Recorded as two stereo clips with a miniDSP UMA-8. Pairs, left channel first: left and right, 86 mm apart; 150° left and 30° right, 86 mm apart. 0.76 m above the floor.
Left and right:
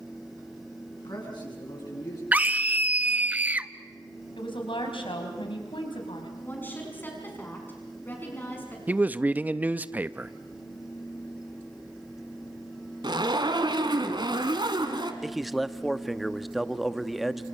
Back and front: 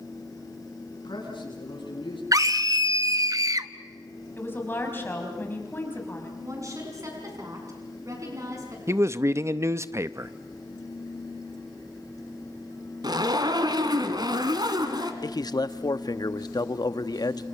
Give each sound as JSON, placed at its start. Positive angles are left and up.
{"t": 0.9, "sound": "a man speaking", "azimuth_deg": 120, "distance_m": 6.5}
{"t": 2.3, "sound": "a scream", "azimuth_deg": -25, "distance_m": 0.9}
{"t": 4.4, "sound": "a woman speaking", "azimuth_deg": 85, "distance_m": 4.5}
{"t": 6.4, "sound": "a woman speaking", "azimuth_deg": 20, "distance_m": 6.0}
{"t": 8.9, "sound": "a man speaking", "azimuth_deg": -35, "distance_m": 0.6}
{"t": 13.0, "sound": "a zipper", "azimuth_deg": -65, "distance_m": 1.8}
{"t": 15.2, "sound": "a man speaking", "azimuth_deg": 180, "distance_m": 0.9}